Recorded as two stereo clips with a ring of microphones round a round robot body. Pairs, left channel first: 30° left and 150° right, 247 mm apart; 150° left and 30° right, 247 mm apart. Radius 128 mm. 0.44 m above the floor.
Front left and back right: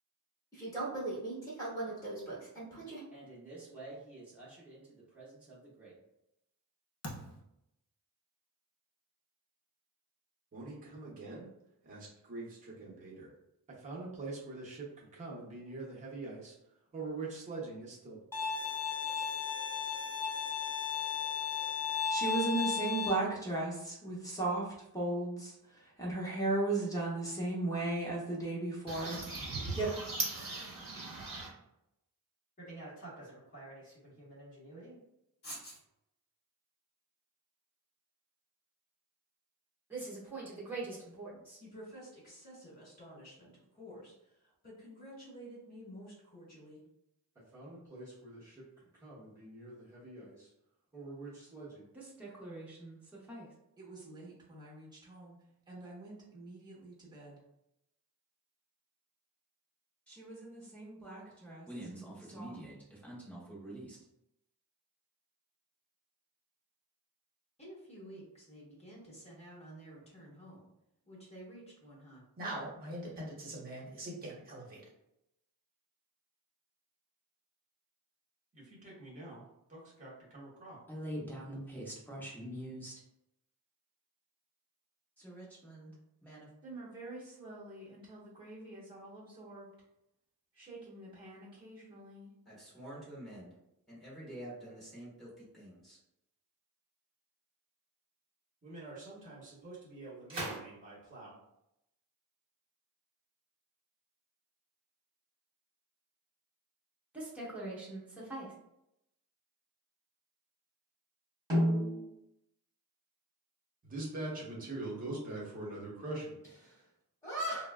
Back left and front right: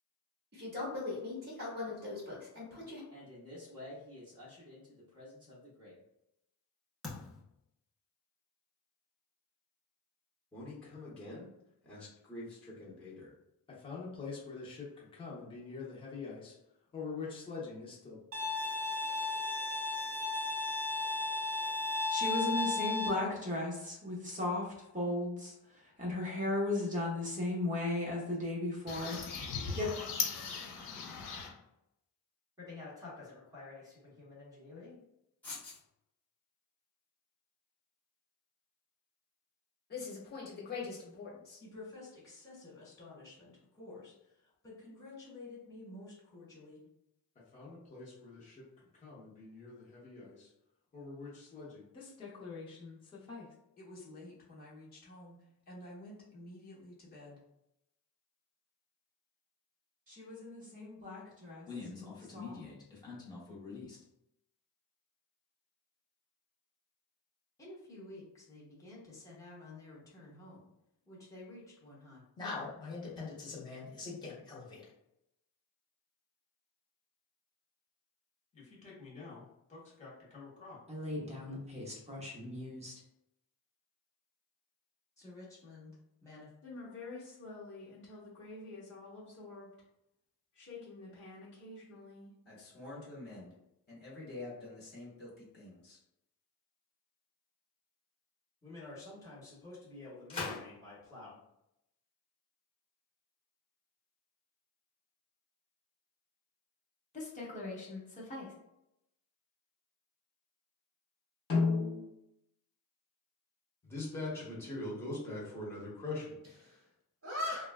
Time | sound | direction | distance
0.5 | a woman speaking | 40° right | 0.9 m
3.1 | a man speaking | 75° right | 0.8 m
7.0 | a thud | 60° left | 0.7 m
10.5 | a man speaking | 130° right | 0.8 m
13.7 | a man speaking | 165° right | 0.8 m
18.3 | a violin | 50° right | 0.7 m
22.1 | a woman speaking | 35° right | 0.8 m
28.9 | a bird | 140° left | 1.1 m
32.6 | a man speaking | 30° left | 1.5 m
35.4 | writing | 70° left | 1.3 m
39.9 | a woman speaking | 130° left | 1.2 m
41.6 | a woman speaking | 75° left | 1.6 m
47.4 | a man speaking | 145° left | 1.0 m
51.9 | a woman speaking | 140° left | 0.7 m
53.8 | a woman speaking | 150° left | 1.1 m
60.1 | a woman speaking | 50° right | 1.0 m
61.7 | a man speaking | 105° left | 0.9 m
67.6 | a woman speaking | 80° left | 1.0 m
72.4 | a man speaking | 150° right | 1.0 m
78.5 | a man speaking | 175° right | 1.2 m
80.9 | a woman speaking | 45° right | 0.8 m
85.2 | a woman speaking | 100° left | 1.2 m
86.6 | a woman speaking | 150° left | 1.0 m
92.5 | a man speaking | 120° left | 1.2 m
98.6 | a man speaking | 145° right | 1.5 m
100.3 | a gunshot | 175° left | 1.2 m
107.1 | a woman speaking | 130° left | 1.0 m
111.5 | a snare drum | 145° left | 1.8 m
113.8 | a man speaking | 135° right | 1.0 m
116.4 | laughter | 40° right | 1.0 m